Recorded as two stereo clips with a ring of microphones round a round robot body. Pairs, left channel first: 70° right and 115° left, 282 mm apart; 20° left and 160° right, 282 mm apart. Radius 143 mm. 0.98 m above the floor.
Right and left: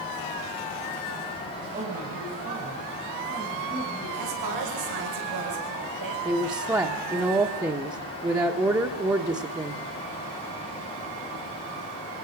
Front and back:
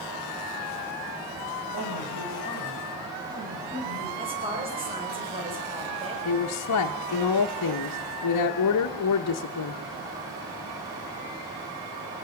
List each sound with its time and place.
1.7 s a man speaking: 175° left, 8 m
4.2 s a woman speaking: 130° left, 5.5 m
6.2 s a woman speaking: 35° left, 1.2 m